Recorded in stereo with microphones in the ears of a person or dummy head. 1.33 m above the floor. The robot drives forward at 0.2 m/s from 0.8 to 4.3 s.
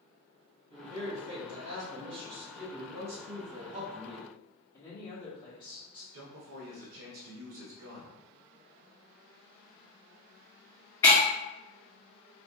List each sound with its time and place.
0.7 s a man speaking: 55° right (ahead or behind), 1.4 m; by 4.3 s 70° right (ahead or behind), 1.2 m
4.7 s a woman speaking: 20° left (ahead or behind), 1.0 m
6.1 s a man speaking: 75° right (ahead or behind), 0.5 m
11.0 s breaking glass: 15° left (ahead or behind), 0.9 m